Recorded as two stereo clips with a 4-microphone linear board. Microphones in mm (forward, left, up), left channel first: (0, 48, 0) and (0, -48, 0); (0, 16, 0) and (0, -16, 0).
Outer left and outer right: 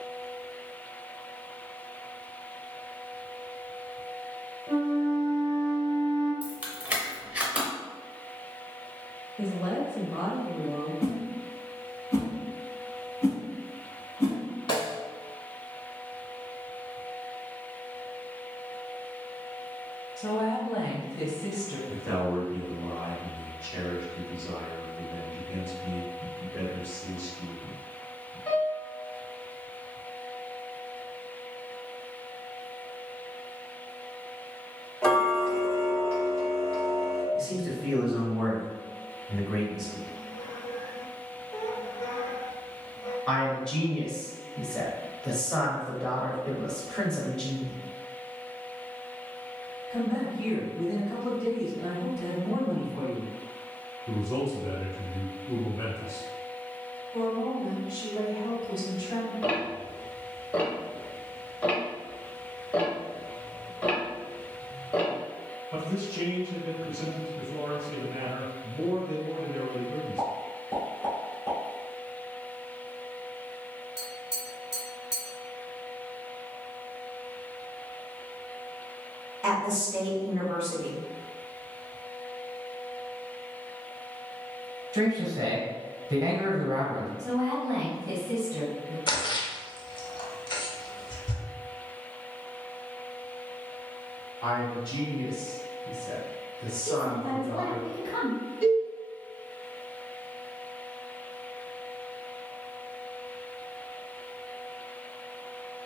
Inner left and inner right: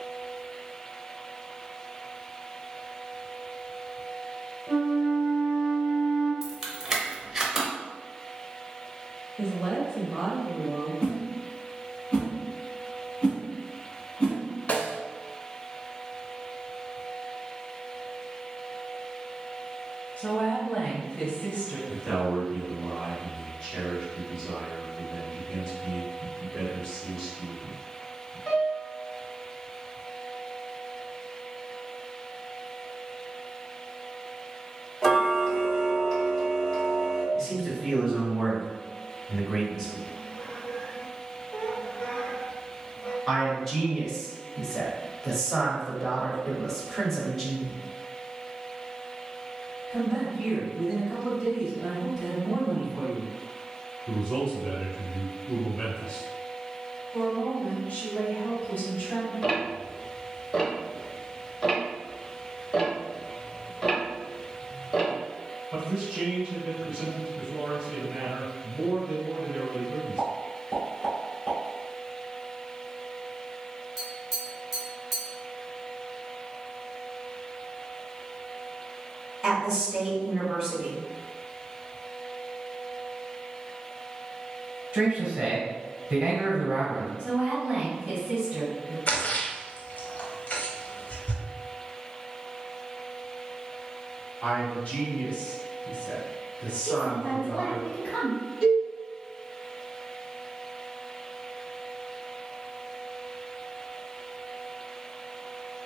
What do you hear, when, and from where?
4.7 s a flute: 25° right (ahead or behind), 0.9 m
6.4 s keys jangling: 15° right (ahead or behind), 0.6 m
9.4 s a woman speaking: 20° left (ahead or behind), 0.9 m
11.0 s a whoosh: 30° left (ahead or behind), 0.9 m
14.7 s a snare drum: 55° left (ahead or behind), 0.7 m
20.2 s a woman speaking: 40° left (ahead or behind), 1.2 m
21.9 s a man speaking: 20° left (ahead or behind), 1.3 m
28.5 s a piano: 15° left (ahead or behind), 1.3 m
35.0 s ticking: 10° left (ahead or behind), 0.8 m
37.3 s a man speaking: centre (ahead or behind), 1.8 m
40.0 s a squeak: 35° left (ahead or behind), 0.6 m
43.3 s a man speaking: 10° left (ahead or behind), 1.0 m
49.9 s a man speaking: 15° right (ahead or behind), 1.6 m
54.1 s a man speaking: 35° left (ahead or behind), 1.3 m
57.1 s a woman speaking: 50° left (ahead or behind), 1.5 m
59.4 s ticking: 15° left (ahead or behind), 0.7 m
65.7 s a man speaking: 25° right (ahead or behind), 1.9 m
70.2 s a pop: 25° left (ahead or behind), 1.8 m
74.0 s tapping: 10° right (ahead or behind), 1.3 m
79.4 s a woman speaking: centre (ahead or behind), 1.7 m
84.9 s a man speaking: 40° right (ahead or behind), 1.2 m
87.2 s a woman speaking: 30° right (ahead or behind), 1.6 m
89.1 s a splash: 55° left (ahead or behind), 0.6 m
94.4 s a man speaking: 50° left (ahead or behind), 1.7 m
96.8 s a woman speaking: 50° left (ahead or behind), 1.4 m
98.6 s a cowbell: 15° right (ahead or behind), 1.6 m